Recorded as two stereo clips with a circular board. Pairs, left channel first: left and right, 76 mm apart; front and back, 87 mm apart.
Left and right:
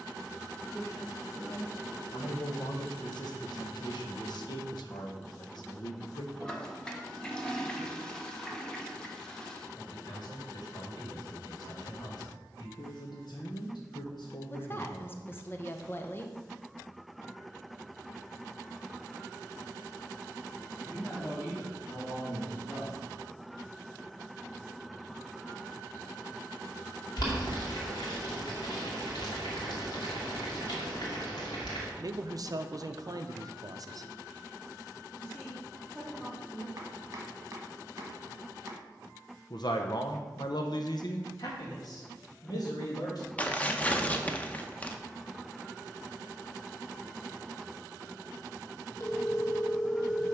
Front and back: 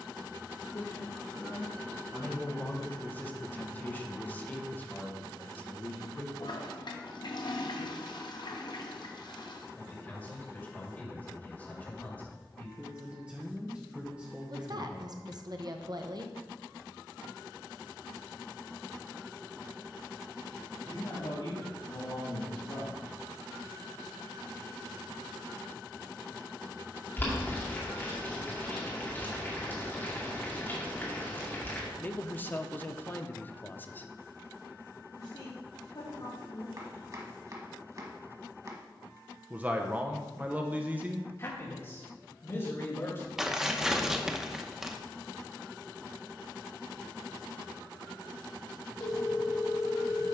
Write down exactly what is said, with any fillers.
I no longer resist the temptation to escape this marketplace and leave quickly. What's that, Miss, Miss Lydia politely? You not know either how long it was up. Mabel herself was inclined to be the bosses. Was I wrong, my lovely Zizi? Happiness. Misery lurks across.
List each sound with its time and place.
0.7 s a woman speaking: 35° left, 1.6 m; by 2.0 s 80° left, 2.0 m
2.1 s a man speaking: 70° left, 1.1 m
6.4 s a toilet flushing: 10° left, 0.9 m
9.8 s a man speaking: 70° left, 2.5 m
12.8 s a man speaking: 105° left, 0.9 m
14.5 s a woman speaking: 145° left, 0.8 m
20.8 s a man speaking: 30° left, 3 m
27.2 s boiling: 65° left, 2.5 m
32.0 s a man speaking: 65° right, 0.6 m
35.2 s a woman speaking: 20° left, 2.5 m
36.8 s chopping: 135° right, 1.3 m
39.5 s a man speaking: 110° left, 0.6 m
41.4 s a man speaking: 60° left, 2 m
43.4 s tearing paper: 110° left, 0.7 m
49.0 s a phone ringing: 40° left, 2.5 m